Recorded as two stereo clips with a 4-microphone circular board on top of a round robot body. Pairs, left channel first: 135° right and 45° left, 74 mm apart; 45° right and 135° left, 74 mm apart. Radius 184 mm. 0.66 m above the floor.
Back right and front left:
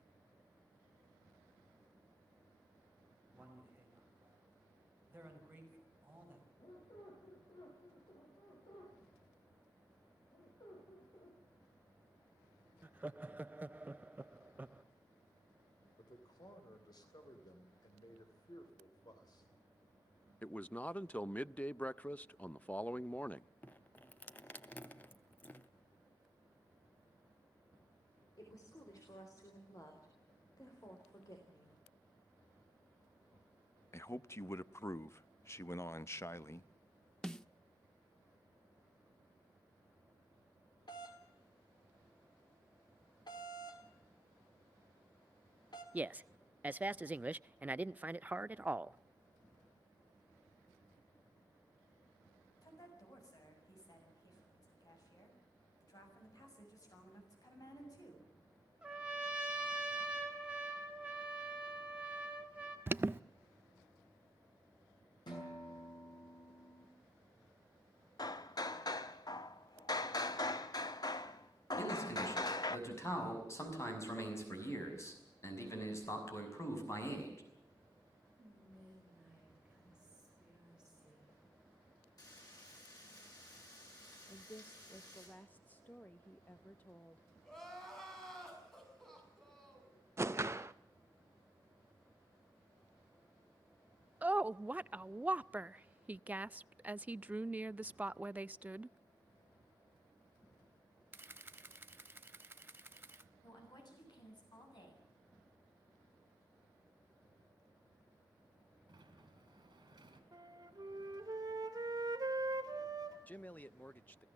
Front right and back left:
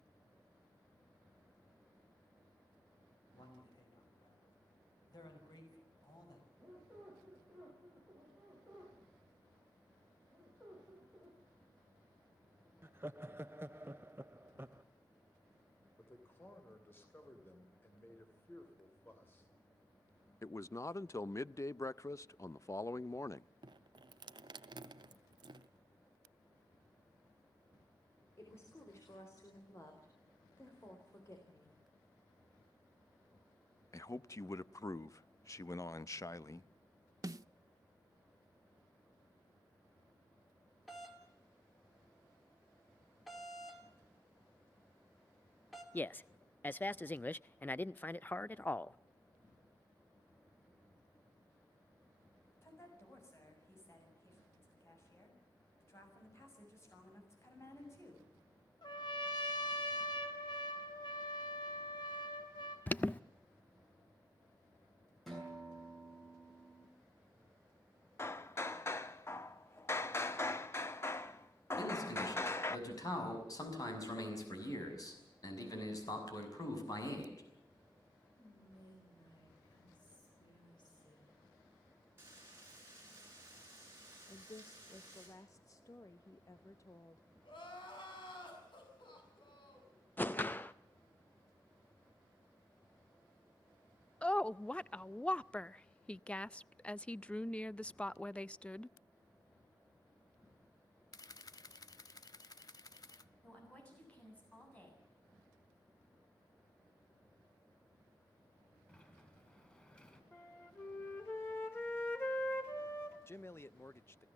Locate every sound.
3.3 s a man speaking: 20° right, 5 m
6.6 s a squeak: 135° right, 9 m
12.8 s laughter: 95° left, 0.7 m
16.0 s a man speaking: 105° right, 3 m
20.4 s a man speaking: 70° right, 0.7 m
23.6 s dripping: 160° left, 0.8 m
28.4 s a woman speaking: 95° right, 4.5 m
33.9 s a man speaking: 85° right, 0.8 m
37.2 s a snare drum: 145° left, 0.6 m
40.9 s a doorbell: 135° right, 3.5 m
45.9 s a man speaking: straight ahead, 0.5 m
52.6 s a woman speaking: 95° right, 7 m
58.8 s a trumpet: 25° right, 3 m
62.9 s an alarm: 10° left, 0.6 m
65.3 s a guitar: 130° right, 8 m
68.2 s hammering: 100° right, 0.7 m
71.8 s a man speaking: 85° right, 6 m
78.4 s whispering: 30° right, 4.5 m
82.2 s frying: 165° right, 9.5 m
84.3 s a woman speaking: 75° right, 1.0 m
87.4 s crying: 50° right, 6.5 m
90.2 s a whoosh: 10° left, 1.1 m
94.2 s a woman speaking: 10° left, 0.6 m
101.1 s a camera shutter: 15° right, 1.0 m
103.4 s a woman speaking: 115° right, 7.5 m
108.9 s a sliding door: 30° left, 4 m
110.3 s a flute: 15° left, 3 m
113.3 s a man speaking: 80° right, 0.7 m